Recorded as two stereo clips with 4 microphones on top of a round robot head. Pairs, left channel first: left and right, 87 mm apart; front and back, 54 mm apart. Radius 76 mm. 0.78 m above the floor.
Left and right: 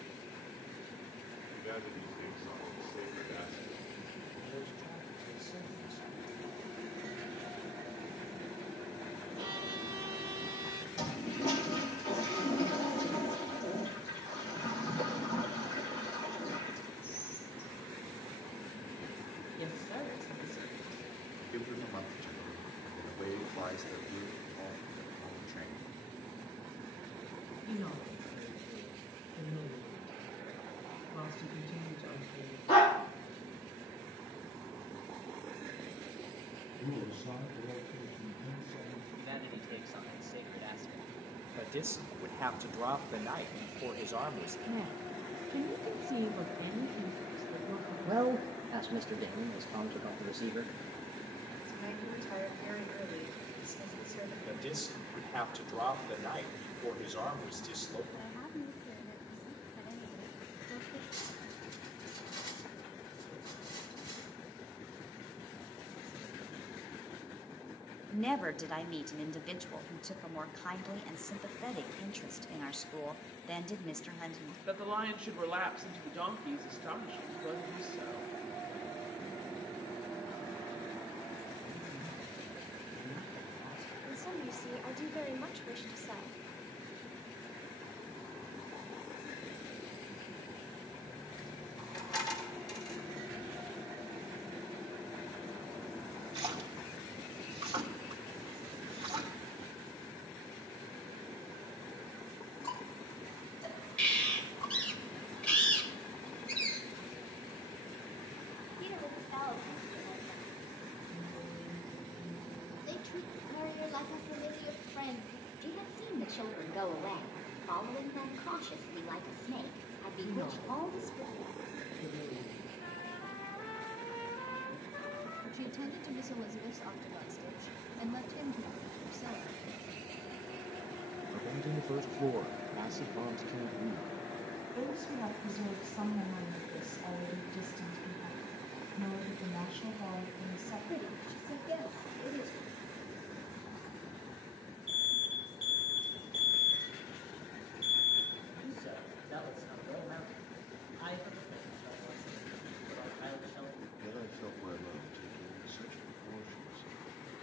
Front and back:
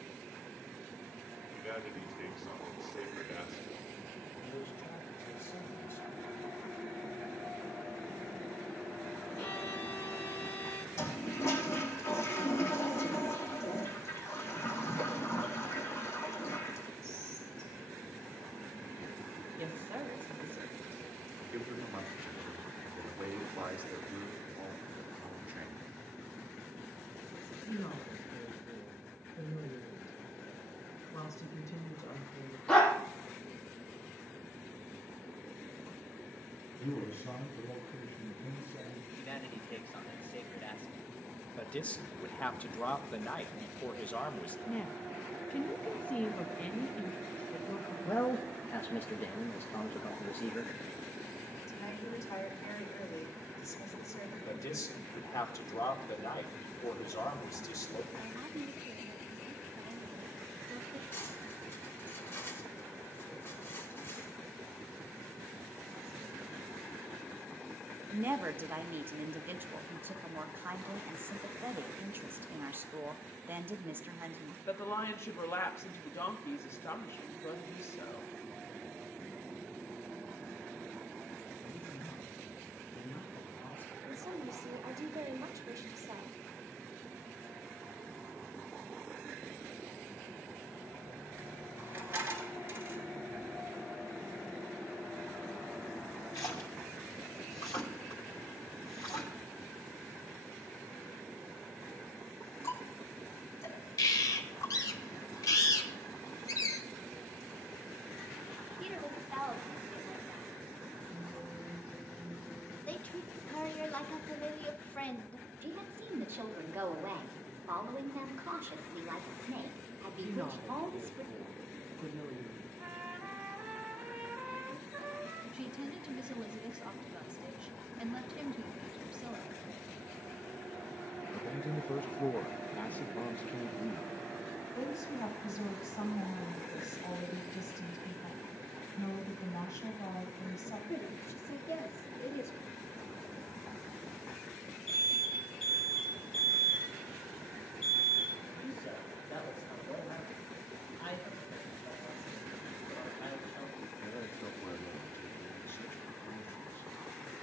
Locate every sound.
1.5 s a man speaking: 95° left, 3 m
4.4 s a man speaking: 40° left, 4 m
9.4 s a violin: 45° right, 1.5 m
10.9 s a toilet flushing: 35° left, 6.5 m
17.0 s whispering: 145° left, 5 m
19.6 s a woman speaking: 130° left, 1.9 m
21.4 s a man speaking: 125° left, 2 m
27.7 s a woman speaking: 15° left, 4.5 m
32.7 s a dog barking: 75° left, 6.5 m
36.8 s a man speaking: 35° left, 8.5 m
39.2 s a man speaking: 50° right, 1.2 m
41.6 s a man speaking: 45° right, 0.8 m
44.7 s a woman speaking: 55° right, 1.0 m
48.0 s a man speaking: 50° right, 0.6 m
51.7 s a woman speaking: 15° left, 3 m
54.5 s a man speaking: straight ahead, 2.0 m
58.1 s a woman speaking: 145° left, 1.5 m
61.1 s cutlery clinking: 45° left, 5 m
68.1 s a woman speaking: 170° left, 0.9 m
74.7 s a woman speaking: 15° right, 1.4 m
81.6 s a man speaking: 55° left, 4 m
84.1 s a woman speaking: 175° left, 1.2 m
90.9 s a dropped coin: 135° left, 3.5 m
96.3 s a splash: 40° right, 2 m
102.6 s ticking: 30° left, 5.5 m
104.0 s a bird: 10° left, 1.2 m
108.8 s a woman speaking: 95° left, 1.8 m
111.1 s a guitar: 115° left, 7.5 m
112.9 s a woman speaking: 60° left, 1.5 m
115.6 s a woman speaking: 135° left, 2.0 m
120.2 s a woman speaking: 100° left, 1.3 m
122.8 s a trumpet: 120° left, 1.5 m
125.5 s a woman speaking: 115° right, 1.3 m
131.3 s a man speaking: 55° right, 0.6 m
134.7 s a woman speaking: 10° left, 4 m
140.9 s a woman speaking: 25° left, 2.5 m
144.9 s an alarm: 85° left, 6.5 m
148.5 s a man speaking: 55° left, 7 m
154.0 s a man speaking: 25° left, 1.5 m